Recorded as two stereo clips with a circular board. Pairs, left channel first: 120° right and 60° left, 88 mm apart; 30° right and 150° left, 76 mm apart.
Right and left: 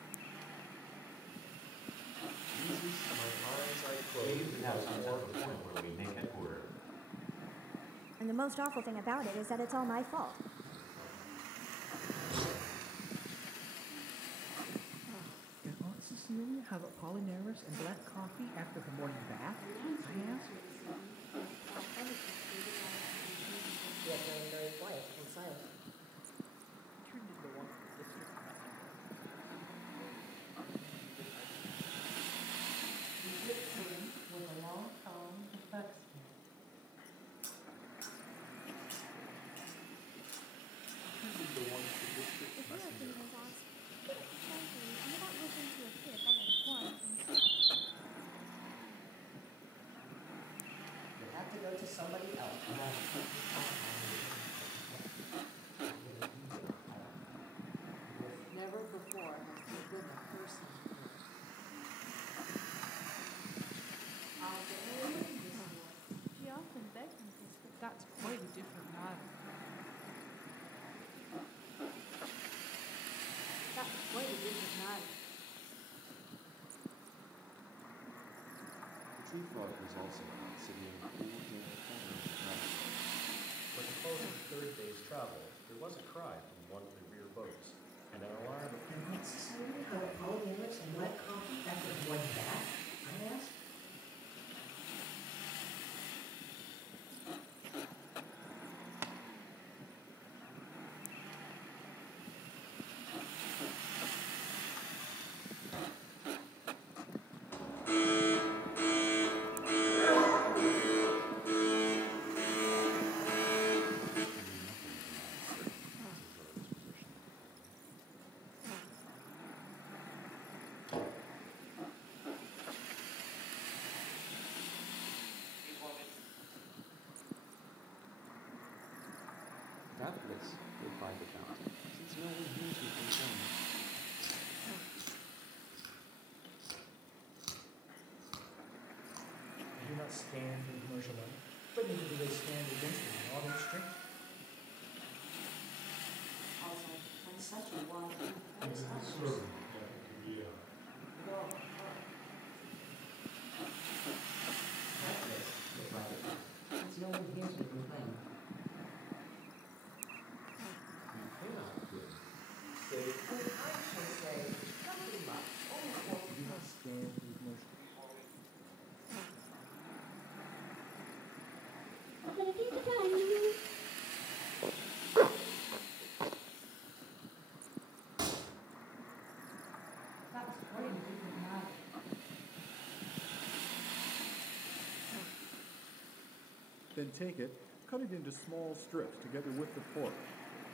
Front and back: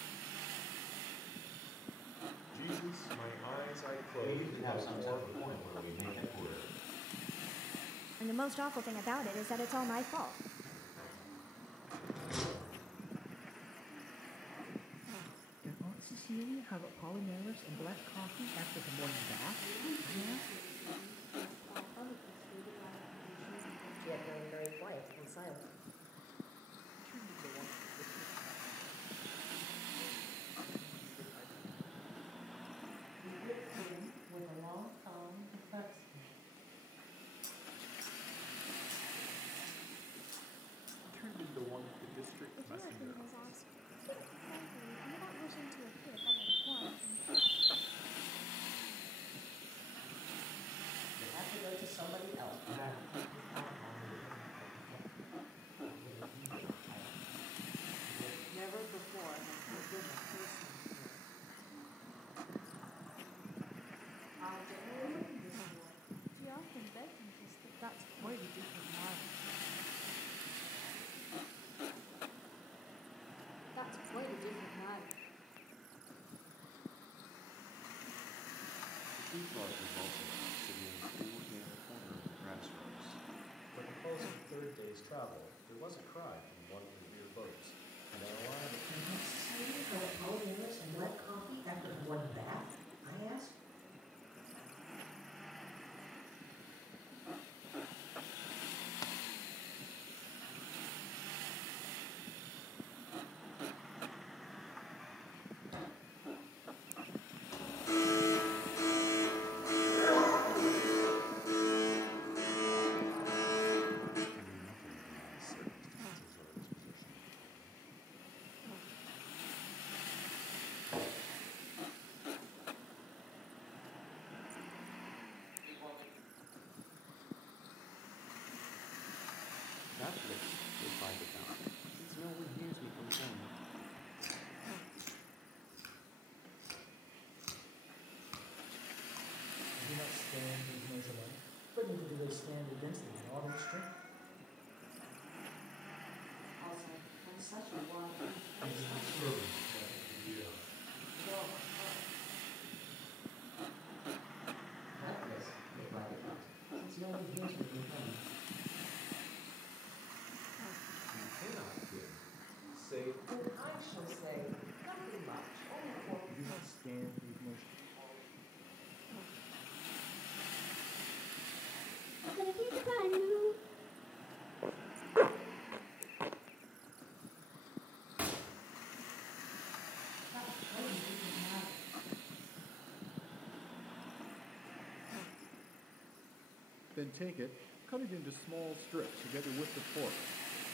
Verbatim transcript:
And the most awful thing about it is that it's all my fault. Does Aunt Cecilia have Apollinaris and black coffee after the morning bath? I asked. Yet very, very quiet and silent. With a long tongue and practice. The one the district messenger. Has asked, without wishing to appear better informed. You have to go to somebody else. Never before has there been a person here. She often begged me to speak. That's quite a different matter. That's quite a different matter. The tree plot is also sitting in the cool corner of the transport. But the closing third day's travel, there was a cry from one of the rear boats, and an alarm of Aunt Cecilia got Apollinaris and black coffee after one bath? I asked. Catholics will find it out, since no one hears me from them. I do not stand in Mergelin, but neither do they stand against me in all their strength. Also, on such a wide and such a Catholics will find it out, since no one hears me from them. Say, I shall say, nothing much, only what you must stand with motion. Then take it, cut it into small strips together with the pork.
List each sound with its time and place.
2.5 s a man speaking: 80° right, 2.5 m
4.2 s a man speaking: 55° right, 5.5 m
8.2 s a woman speaking: 70° left, 0.5 m
10.6 s a rattle: 65° left, 3.5 m
15.6 s a man speaking: 10° left, 0.8 m
19.6 s a woman speaking: 65° right, 1.7 m
24.0 s a woman speaking: 15° left, 2 m
27.0 s a man speaking: 95° right, 1.2 m
33.2 s a woman speaking: 130° left, 4 m
37.4 s cutlery clinking: 170° left, 8 m
41.0 s a man speaking: 160° right, 1.7 m
42.6 s a woman speaking: 5° right, 1.1 m
46.2 s a bird: 65° left, 1.0 m
51.2 s a man speaking: 110° left, 4 m
52.7 s a woman speaking: 155° right, 6 m
58.5 s a woman speaking: 95° right, 1.4 m
64.4 s a woman speaking: 110° left, 2.5 m
66.3 s a woman speaking: 60° right, 1.1 m
67.8 s a woman speaking: 165° left, 0.8 m
73.8 s a woman speaking: 50° right, 2 m
79.2 s a man speaking: 75° left, 1.5 m
83.8 s a man speaking: 45° right, 2.5 m
88.9 s a man speaking: 175° left, 9 m
99.0 s tapping: straight ahead, 0.9 m
105.7 s a thud: 150° left, 7.5 m
107.5 s an alarm: 60° right, 2.5 m
114.4 s a man speaking: 10° right, 1.3 m
120.9 s a door slam: 140° right, 3.5 m
125.6 s a man speaking: 145° left, 5 m
129.9 s a man speaking: 20° left, 1.3 m
133.1 s chewing: 100° left, 3 m
139.8 s a man speaking: 155° left, 3.5 m
143.4 s a cat meowing: 140° left, 3 m
146.6 s a woman speaking: 155° left, 5.5 m
148.6 s a man speaking: 60° left, 4.5 m
151.2 s a woman speaking: 145° right, 3 m
154.9 s a man speaking: 175° left, 8 m
161.1 s a man speaking: 150° right, 2.5 m
163.2 s a woman speaking: 120° left, 5 m
166.3 s a man speaking: 135° right, 0.9 m
167.8 s a man speaking: 115° left, 5.5 m
172.3 s singing: 75° left, 0.6 m
174.6 s a zipper: 95° left, 0.6 m
178.2 s a gunshot: 85° left, 1.9 m
180.3 s a woman speaking: 150° left, 4.5 m
187.0 s a man speaking: 165° right, 0.8 m